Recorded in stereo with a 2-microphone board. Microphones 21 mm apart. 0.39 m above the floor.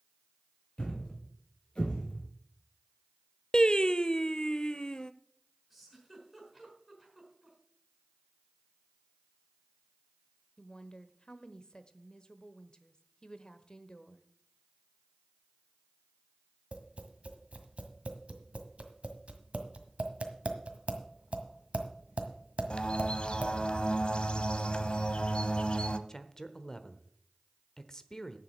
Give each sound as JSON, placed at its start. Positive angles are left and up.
{"t": 0.8, "sound": "a thud", "side_deg": 50, "distance_m": 3.5}
{"t": 3.5, "sound": "singing", "side_deg": 40, "distance_m": 0.5}
{"t": 5.7, "sound": "a giggle", "side_deg": -5, "distance_m": 5.0}
{"t": 10.6, "sound": "a woman speaking", "side_deg": 40, "distance_m": 1.0}
{"t": 16.7, "sound": "tapping", "side_deg": -70, "distance_m": 1.6}
{"t": 22.7, "sound": "a bird", "side_deg": 55, "distance_m": 0.8}
{"t": 26.1, "sound": "a man speaking", "side_deg": 30, "distance_m": 1.0}